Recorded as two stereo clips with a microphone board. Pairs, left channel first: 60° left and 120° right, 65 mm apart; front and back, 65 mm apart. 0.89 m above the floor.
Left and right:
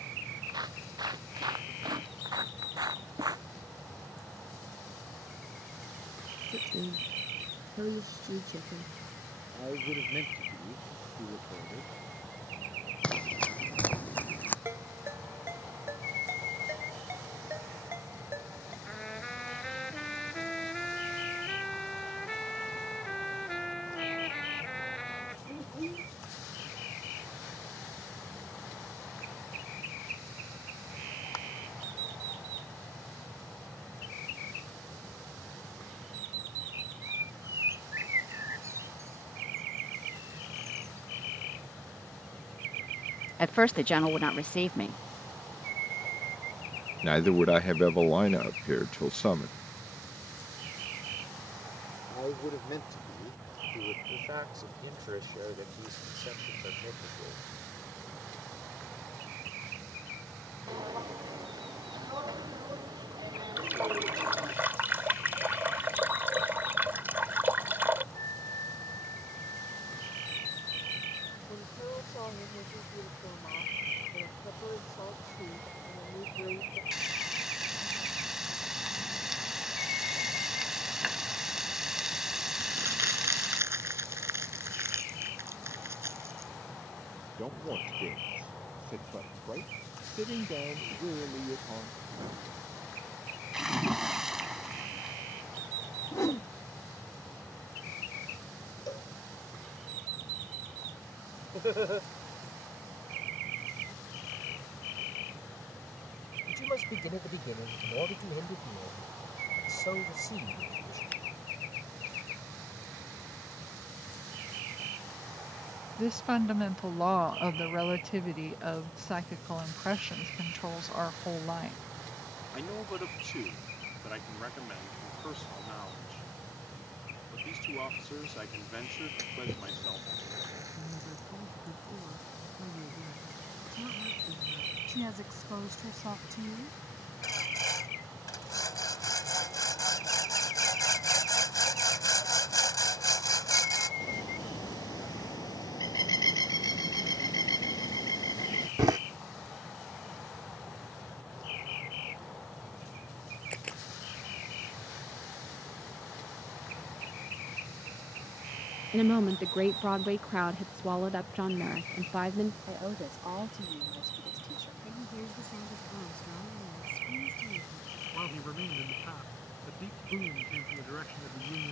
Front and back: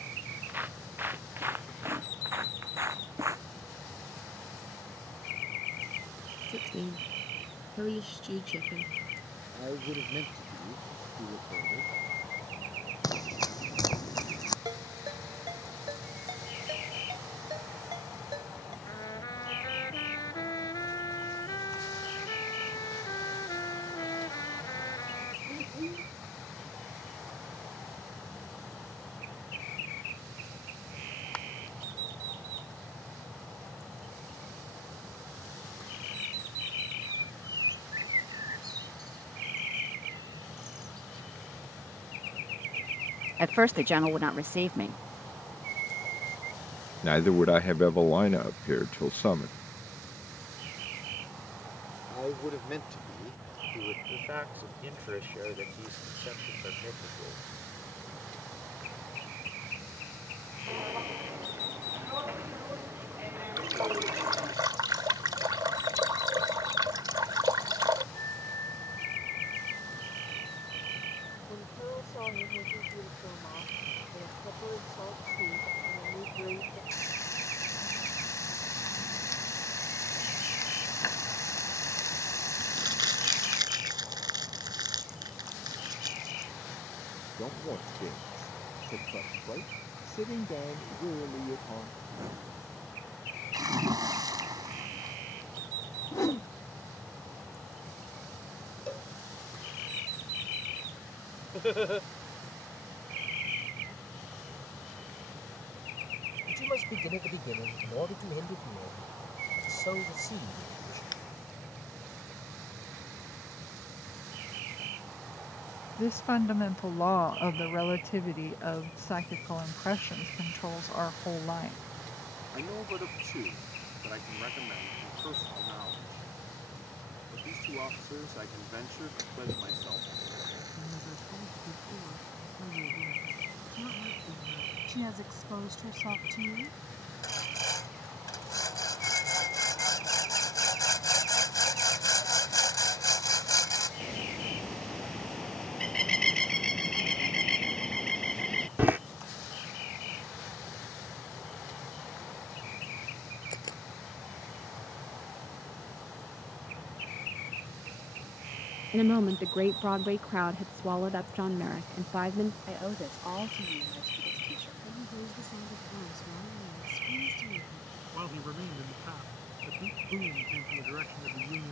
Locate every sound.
0.5 s footsteps: 120° right; by 3.5 s 140° right
6.5 s a woman speaking: 95° right
9.5 s a man speaking: 175° left
13.0 s running footsteps: 15° right; by 14.6 s 5° right
14.7 s a ringtone: 175° right
18.9 s a trumpet: 25° right
25.5 s a child speaking: 160° left
31.3 s crushing: 70° left
36.7 s a bird: 170° right
43.4 s a woman speaking: 130° left
47.0 s a man speaking: 5° right
52.1 s a man speaking: 80° left
54.1 s a man speaking: 120° right
60.7 s footsteps: 130° right; by 64.6 s 120° right
63.6 s a running tap: straight behind
68.1 s a flute: 40° left
71.5 s a woman speaking: 35° left
76.9 s frying: 40° right
82.6 s crumpling: 170° right
87.4 s a man speaking: 50° right
92.0 s a whoosh: 140° right
93.5 s a splash: 155° left
96.1 s a whoosh: 25° left
98.9 s a cowbell: 70° left
101.5 s laughter: 85° right
106.5 s a man speaking: 30° left
111.1 s a finger snap: 10° right
116.0 s a woman speaking: 40° right
122.5 s a man speaking: 145° left
129.2 s a splash: 155° right
130.8 s a woman speaking: 65° right
134.9 s a woman speaking: 160° right
137.2 s sawing: 30° left
144.0 s a bird: 80° left
148.8 s a door slam: 120° right
153.5 s a camera shutter: 15° right
158.9 s a woman speaking: straight behind
162.7 s a woman speaking: 105° right
164.8 s a woman speaking: 15° right
168.1 s a man speaking: 130° left